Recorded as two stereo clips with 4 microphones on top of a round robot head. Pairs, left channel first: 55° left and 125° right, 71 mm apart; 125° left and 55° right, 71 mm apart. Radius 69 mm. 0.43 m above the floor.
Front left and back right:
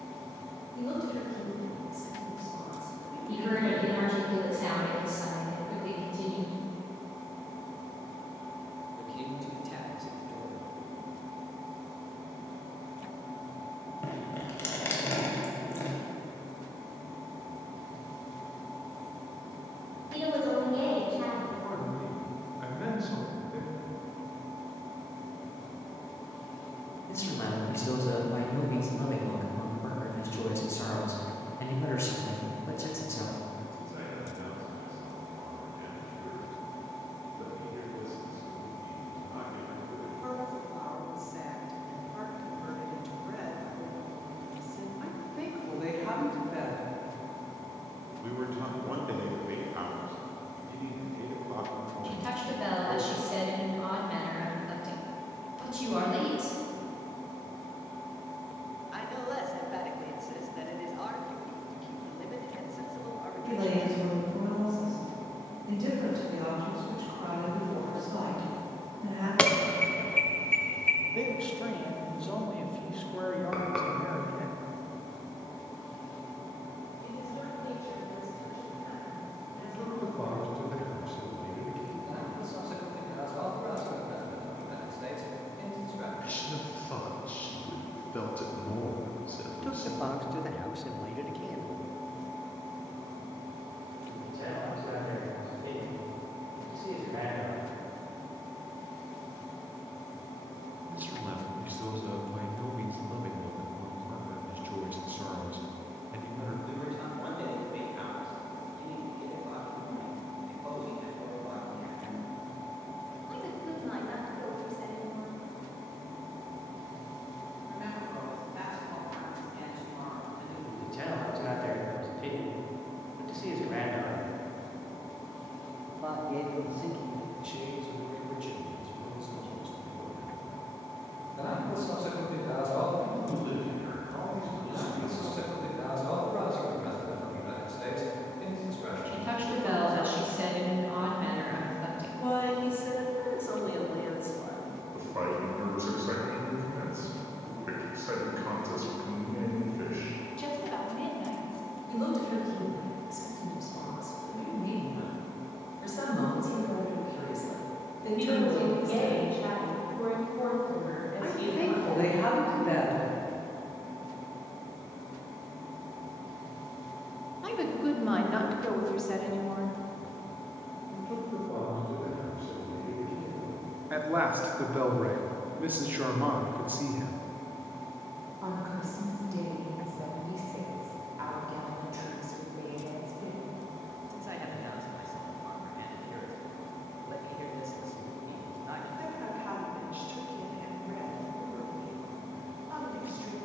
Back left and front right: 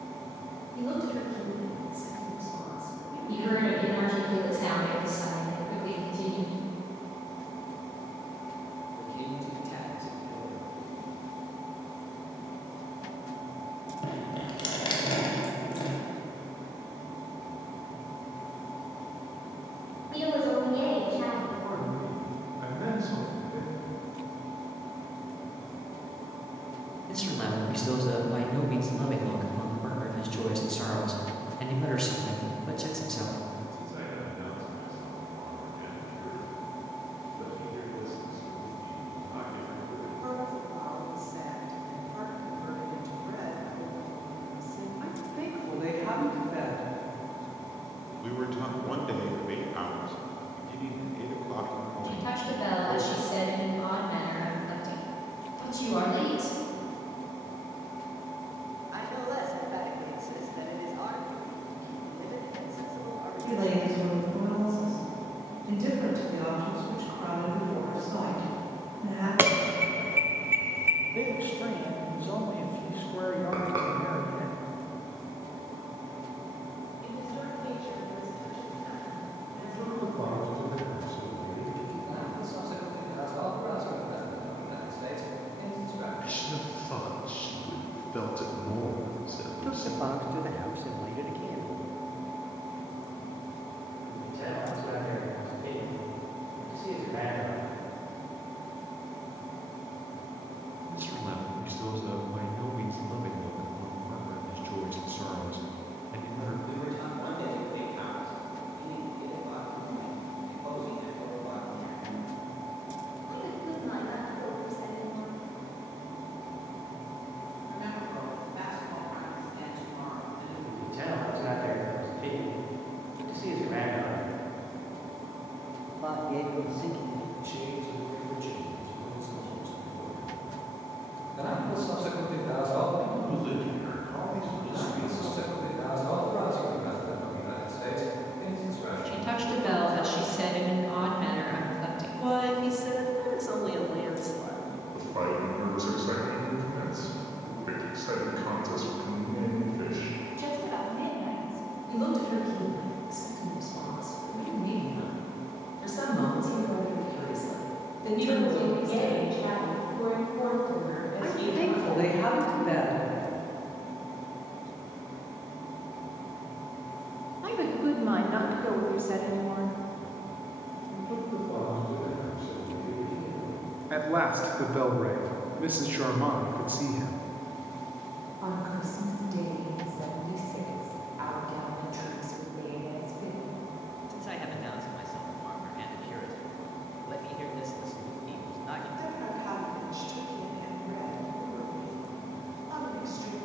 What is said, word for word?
He looked at her keenly, expecting a response, but He repeated heard an nothing. inarticulate sound at his side and quickly continued. There came two taps at the door. Theo was only gay and chatty. Pardon me. I meant something different. Mister Lamb bestows a by no means loving look upon the partner of his joys and sorrows, and he mutters something, but checks himself. Since I have announced myself upon organic Puritanism, let me hear this and smooth me, not give my word. Purple flour was sacked and part converted into bread by overflowing from a I'm symphony. thankful they haven't a vet. We were taught one day of eight hours, beginning at eight o'clock in the She morning. touched a bell as she said in an odd manner of reflecting. But you are late. I no less emphatically insist that it is our duty to keep to limited and sensible Three arithmetic. ladies were with Royal Society, indifferent to the objects which crowded before her sight, and happy. Big Strand is only a few square yards in area. In his dark nature there was a touch of pattern, as Look at the flowers as a comparison, lady. And the subsequent pickups are throughout the president of the United States in I Australia. should have thought she would have felt it more, said Took the Lucy. box to the house and lighted a candle. You can tell I was back there when I was a kid. Good to see if your dad's all right. Mister Lamb bestows a by no means loving look upon the partner of his joys and sorrows, and he muttered, We were taught one day of eight hours, beginning at eight o'clock in the morning and closing at four o'clock in the afternoon. I'm a good night not to go to this anymore. Remember, girls, basketball practice again tomorrow. And don't You can tell I was back there when I was a kid. Good to see his granddad all right. Thought gave him a sinking feeling. Shades of the Great Virginia as well as the host before him. And the subsequent pickups are People who live here call these little and the streets. subsequent pickups are throughout the president of the United States in Australia. She touched a bell as she said in an odd manner of reflecting. Why, he said, it's only a landslide. The fighting birds are expecting to commence. A quick, exciting contest between men and fish. Just about midnight. He looked at her keenly, expecting a response, but really meeting none. For some moments he regarded her curiously, then Theo turned was away to only his gay den. and chatty, pouring forth to her as I'm he and her thankful they had. haven't a vet. I've a good mind not to go with your set anymore. You took the flowers to the house and lighted a candle. At last the bell rang. Missus Charmant could see him. On Christmas Day in seventy-six, our gallantries were made as bidden. Since I have announced myself upon organic Puritanism, let me hear this and smooth me, not give. I had cabbage, turkey, and ham bread, and Burgundy. I'm an extreme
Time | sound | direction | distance
0.8 | a woman speaking | 45° left | 1.6 m
3.3 | a woman speaking | 170° left | 2 m
9.0 | a man speaking | 150° left | 1.4 m
14.0 | dripping | 115° left | 0.9 m
20.1 | a woman speaking | 155° left | 2.5 m
21.6 | a man speaking | 35° right | 1.8 m
27.1 | a man speaking | 45° left | 1.1 m
33.7 | a man speaking | 90° right | 1.7 m
40.2 | a woman speaking | 40° right | 1.1 m
45.0 | a woman speaking | 45° right | 1.0 m
48.2 | a man speaking | 155° right | 0.9 m
52.0 | a woman speaking | 160° left | 1.8 m
58.9 | a man speaking | 30° right | 1.0 m
63.4 | a woman speaking | 100° right | 2.0 m
69.4 | an alarm | 10° right | 0.8 m
71.0 | a man speaking | 115° left | 0.9 m
73.5 | frying | 35° right | 1.3 m
77.0 | a woman speaking | 20° left | 1.8 m
79.6 | a man speaking | 40° right | 1.5 m
82.0 | a man speaking | 45° right | 2.0 m
86.2 | a man speaking | 85° left | 0.8 m
89.5 | a man speaking | 35° right | 0.8 m
94.1 | a man speaking | 115° right | 2 m
100.9 | a man speaking | 85° right | 0.9 m
106.7 | a man speaking | 50° right | 2.5 m
113.3 | a woman speaking | 130° left | 1.5 m
117.7 | a woman speaking | 45° right | 2.5 m
120.7 | a man speaking | 15° right | 1.6 m
125.9 | a man speaking | 105° right | 0.8 m
127.4 | a man speaking | 55° right | 1.7 m
131.4 | a man speaking | 15° left | 2 m
133.0 | a man speaking | 150° right | 2 m
134.7 | a man speaking | 135° left | 1.6 m
139.1 | a woman speaking | 130° right | 1.3 m
142.2 | a woman speaking | 25° left | 1.2 m
144.9 | a man speaking | 75° right | 1.6 m
150.4 | a woman speaking | 15° right | 1.3 m
151.9 | a woman speaking | 95° left | 1.7 m
158.2 | a woman speaking | 120° left | 2.0 m
161.2 | a woman speaking | 75° left | 1.4 m
167.4 | a woman speaking | 20° right | 1.0 m
170.9 | a man speaking | 115° left | 1.4 m
173.9 | a man speaking | 90° right | 0.8 m
178.4 | a woman speaking | 90° right | 1.7 m
184.1 | a man speaking | 155° right | 1.0 m
189.0 | a woman speaking | 65° right | 1.3 m